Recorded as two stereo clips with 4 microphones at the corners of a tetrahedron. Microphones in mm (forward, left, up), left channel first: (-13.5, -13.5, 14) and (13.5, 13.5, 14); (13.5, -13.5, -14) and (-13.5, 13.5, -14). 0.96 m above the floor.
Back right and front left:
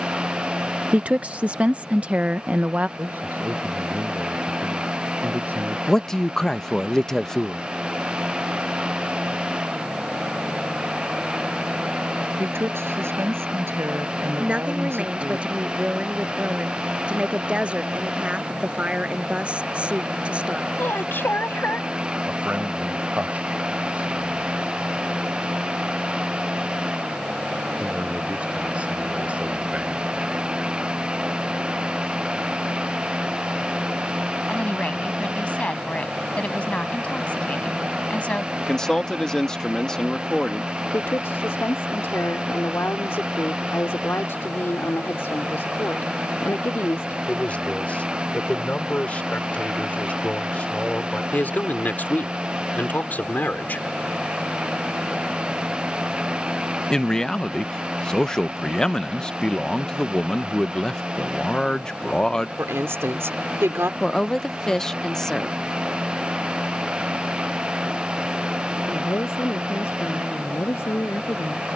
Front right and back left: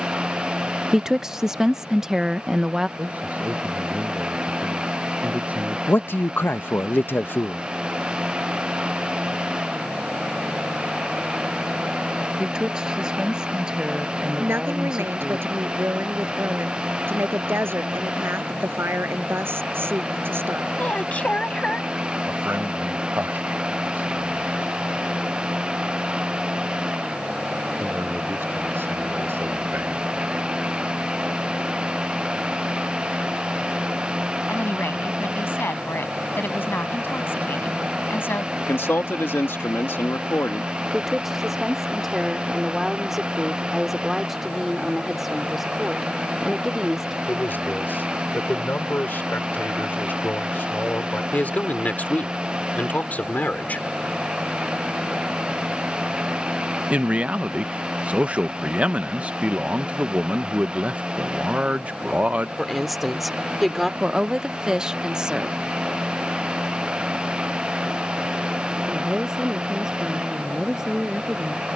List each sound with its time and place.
0.9 s a woman speaking: 65° left
3.0 s a man speaking: 80° left
5.9 s a man speaking: 60° right
12.4 s a woman speaking: 60° left
14.4 s a woman speaking: 105° left
20.8 s a woman speaking: 105° right
22.3 s a man speaking: 100° left
27.8 s a man speaking: 105° left
34.5 s a woman speaking: 80° right
38.6 s a man speaking: 65° right
40.9 s a woman speaking: 145° right
47.3 s a man speaking: 80° right
51.3 s a man speaking: 95° right
56.9 s a man speaking: 160° left
62.6 s a woman speaking: 45° left
64.0 s a woman speaking: 165° left
68.9 s a woman speaking: 150° right